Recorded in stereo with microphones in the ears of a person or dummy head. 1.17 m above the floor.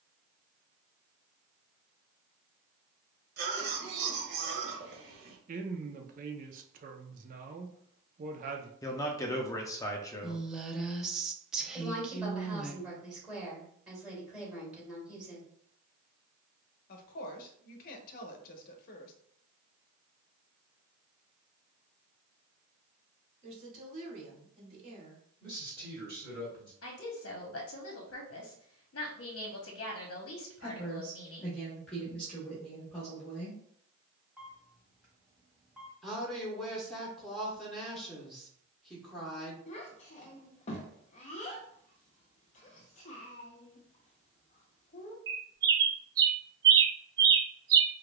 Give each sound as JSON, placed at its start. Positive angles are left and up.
{"t": 3.4, "sound": "a cough", "side_deg": -55, "distance_m": 1.5}
{"t": 5.5, "sound": "a woman speaking", "side_deg": -40, "distance_m": 0.6}
{"t": 8.8, "sound": "a man speaking", "side_deg": 20, "distance_m": 0.5}
{"t": 10.2, "sound": "a woman speaking", "side_deg": -5, "distance_m": 0.7}
{"t": 11.7, "sound": "a woman speaking", "side_deg": -5, "distance_m": 2.0}
{"t": 16.9, "sound": "a woman speaking", "side_deg": 55, "distance_m": 0.7}
{"t": 23.4, "sound": "a woman speaking", "side_deg": -35, "distance_m": 2.0}
{"t": 25.4, "sound": "a man speaking", "side_deg": -25, "distance_m": 1.8}
{"t": 26.8, "sound": "a woman speaking", "side_deg": 65, "distance_m": 0.9}
{"t": 30.6, "sound": "a woman speaking", "side_deg": 10, "distance_m": 1.1}
{"t": 34.4, "sound": "a camera shutter", "side_deg": -15, "distance_m": 1.5}
{"t": 36.0, "sound": "a woman speaking", "side_deg": 0, "distance_m": 1.0}
{"t": 39.7, "sound": "a child speaking", "side_deg": 40, "distance_m": 0.8}
{"t": 45.3, "sound": "a bird", "side_deg": -20, "distance_m": 0.5}